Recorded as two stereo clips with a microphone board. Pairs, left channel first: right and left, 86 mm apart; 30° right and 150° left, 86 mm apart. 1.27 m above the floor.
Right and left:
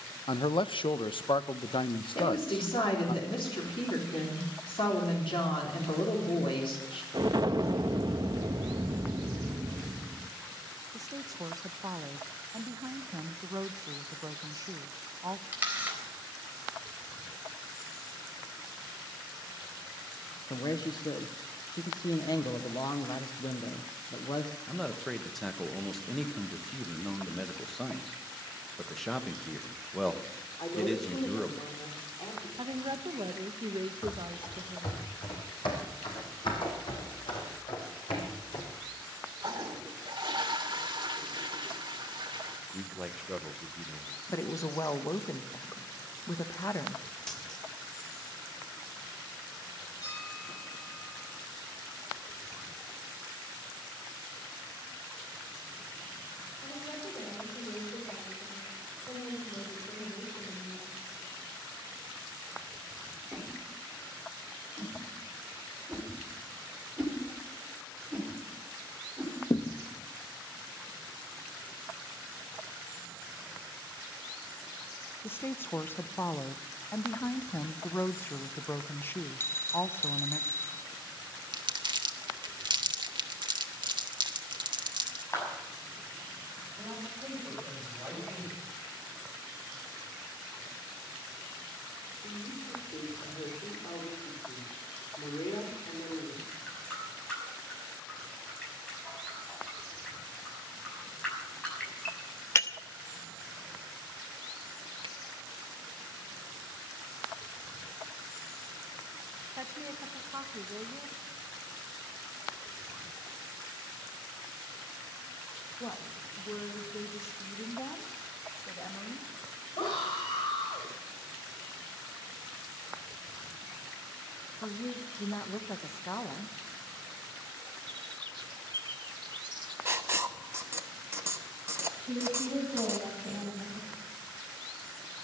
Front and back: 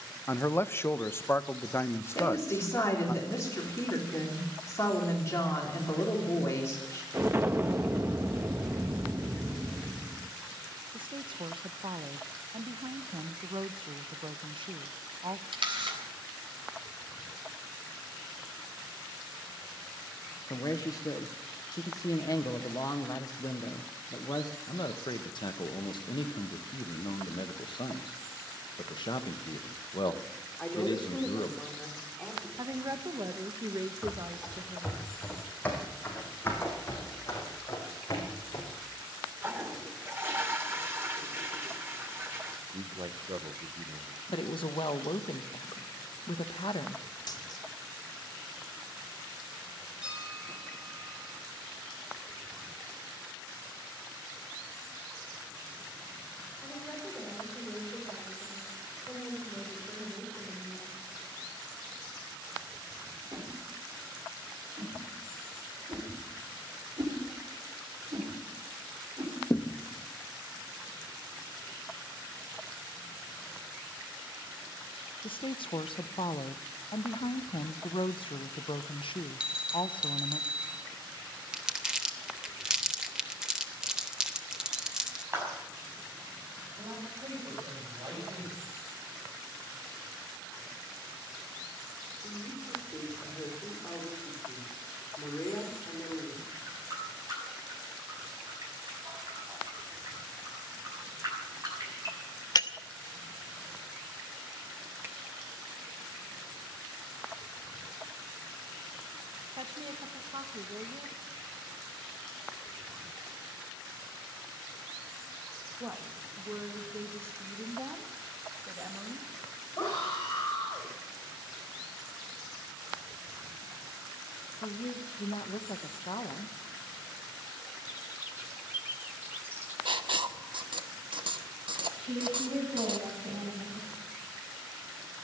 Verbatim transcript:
On her left shoulder sparkled the diamond It was stud. decided that Mister Peterkin, Solomon John, and the little boys The state's horse had followed, and behind him the roadster with the broken shoe. All From where she stood, she could see an angle of a long latticed window that was I'm not afraid to tackle almost any kind of theater known to medical science. But the shopping theater, well, I it is endurable. Having read the letter, he raised his eyes to hers. These light struggles would be normal. But it was a well-woven fabric, with a pattern. Having read the letter, he raised his eyes to her. Then there was more determination in the letter. The state's horse had followed, and behind him the roadster with the broken shoe, also in a mix. Black paper and white ink. She reached the street of her two elder sisters, Maria and Eloise. Fetch me a cup of coffee, will you? What, were they disputing then? Said Emily. Well, you do not look like a scholar. She repeated her, mademoiselle.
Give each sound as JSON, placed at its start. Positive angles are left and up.
{"t": 0.3, "sound": "a man speaking", "azimuth_deg": -90, "distance_m": 0.6}
{"t": 2.1, "sound": "a woman speaking", "azimuth_deg": -85, "distance_m": 3.5}
{"t": 7.1, "sound": "an explosion", "azimuth_deg": 95, "distance_m": 0.7}
{"t": 10.9, "sound": "a woman speaking", "azimuth_deg": 135, "distance_m": 0.6}
{"t": 15.5, "sound": "a camera shutter", "azimuth_deg": 160, "distance_m": 3.5}
{"t": 20.5, "sound": "a man speaking", "azimuth_deg": -65, "distance_m": 1.0}
{"t": 24.7, "sound": "a man speaking", "azimuth_deg": 0, "distance_m": 1.0}
{"t": 30.6, "sound": "a woman speaking", "azimuth_deg": -110, "distance_m": 3.0}
{"t": 32.6, "sound": "a woman speaking", "azimuth_deg": 110, "distance_m": 1.4}
{"t": 34.0, "sound": "running footsteps", "azimuth_deg": -120, "distance_m": 4.0}
{"t": 39.4, "sound": "a toilet flushing", "azimuth_deg": 90, "distance_m": 1.7}
{"t": 42.7, "sound": "a man speaking", "azimuth_deg": 175, "distance_m": 0.9}
{"t": 44.3, "sound": "a woman speaking", "azimuth_deg": -40, "distance_m": 1.0}
{"t": 47.3, "sound": "a dropped coin", "azimuth_deg": -5, "distance_m": 1.8}
{"t": 50.0, "sound": "a bell", "azimuth_deg": -130, "distance_m": 8.5}
{"t": 56.6, "sound": "a woman speaking", "azimuth_deg": -105, "distance_m": 5.0}
{"t": 63.3, "sound": "a whoosh", "azimuth_deg": 170, "distance_m": 5.0}
{"t": 69.5, "sound": "a thud", "azimuth_deg": -75, "distance_m": 0.6}
{"t": 75.2, "sound": "a woman speaking", "azimuth_deg": -25, "distance_m": 0.7}
{"t": 79.4, "sound": "a bell", "azimuth_deg": -135, "distance_m": 0.6}
{"t": 81.5, "sound": "crumpling", "azimuth_deg": 70, "distance_m": 1.2}
{"t": 85.3, "sound": "a clap", "azimuth_deg": -150, "distance_m": 6.5}
{"t": 86.8, "sound": "a man speaking", "azimuth_deg": 160, "distance_m": 6.5}
{"t": 92.2, "sound": "a woman speaking", "azimuth_deg": -90, "distance_m": 3.0}
{"t": 96.5, "sound": "a running tap", "azimuth_deg": -165, "distance_m": 6.0}
{"t": 102.5, "sound": "breaking glass", "azimuth_deg": -40, "distance_m": 0.8}
{"t": 105.0, "sound": "a finger snap", "azimuth_deg": 90, "distance_m": 1.3}
{"t": 109.6, "sound": "a woman speaking", "azimuth_deg": 145, "distance_m": 1.5}
{"t": 115.8, "sound": "a woman speaking", "azimuth_deg": -145, "distance_m": 1.8}
{"t": 119.8, "sound": "a scream", "azimuth_deg": -85, "distance_m": 5.0}
{"t": 124.6, "sound": "a woman speaking", "azimuth_deg": -30, "distance_m": 1.1}
{"t": 127.9, "sound": "a bird", "azimuth_deg": 90, "distance_m": 1.4}
{"t": 129.8, "sound": "writing", "azimuth_deg": 150, "distance_m": 0.9}
{"t": 132.0, "sound": "a woman speaking", "azimuth_deg": 165, "distance_m": 6.5}